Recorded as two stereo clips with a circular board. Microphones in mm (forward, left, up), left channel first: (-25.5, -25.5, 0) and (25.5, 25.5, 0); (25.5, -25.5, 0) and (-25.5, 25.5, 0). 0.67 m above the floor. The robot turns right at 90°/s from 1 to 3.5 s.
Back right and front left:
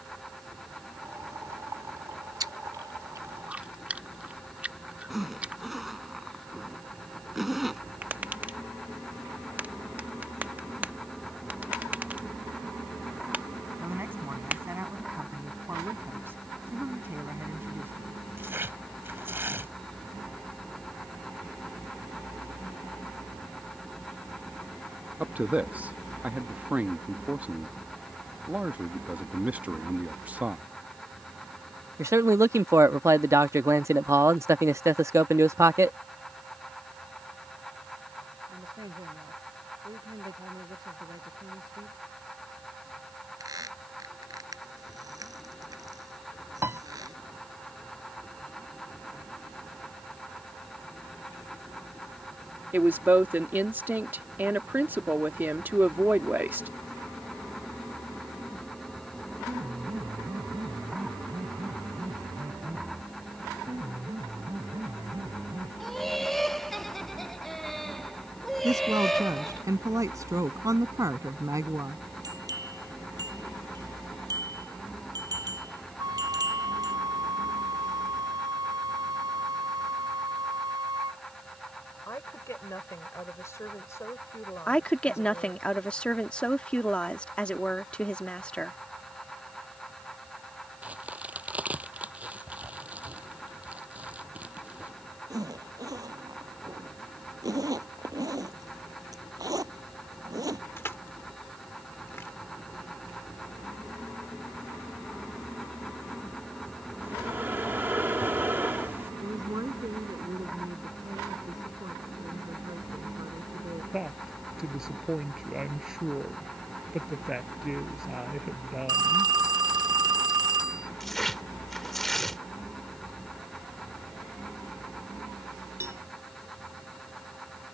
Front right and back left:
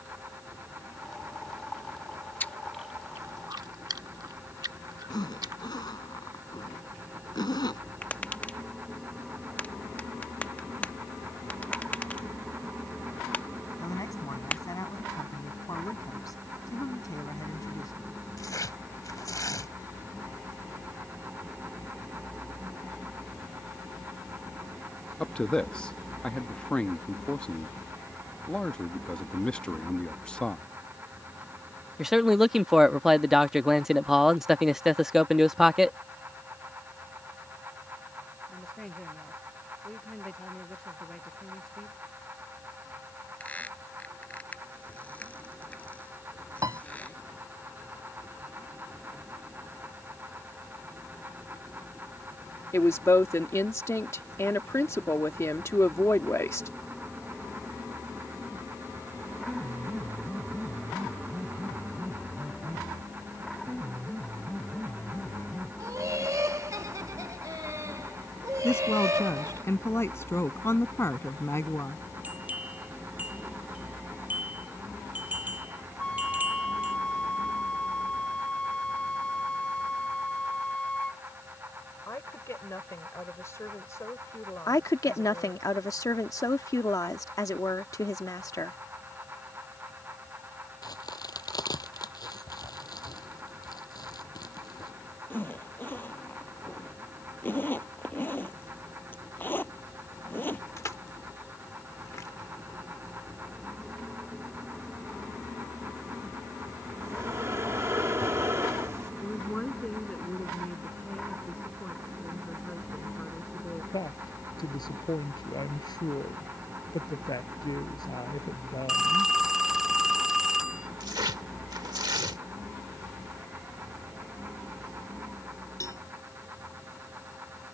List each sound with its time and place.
2.4 s chewing: 15° left; by 5.6 s 115° left
5.1 s a zipper: 40° right
8.0 s tapping: straight ahead
13.8 s a man speaking: 15° right
18.4 s tearing paper: 10° right
25.2 s a man speaking: 10° left
32.0 s a man speaking: 55° left
38.5 s a woman speaking: 40° left
43.4 s a squeak: 20° left
46.6 s a piano: 100° left
52.7 s a woman speaking: 10° right
59.5 s a piano: 25° left
65.8 s laughter: 140° left
68.6 s a woman speaking: 5° left
72.2 s a bell: 65° left
76.0 s a flute: 30° left
82.0 s a woman speaking: 90° right
84.7 s a woman speaking: 65° right
90.8 s a crack: 25° right
95.3 s a zipper: 15° left
100.8 s crushing: 85° right
107.0 s breathing: 100° left
109.2 s a woman speaking: 25° left
113.9 s a woman speaking: 35° right
118.9 s a phone ringing: 50° left
121.0 s tearing paper: 140° left
125.8 s a cowbell: 5° right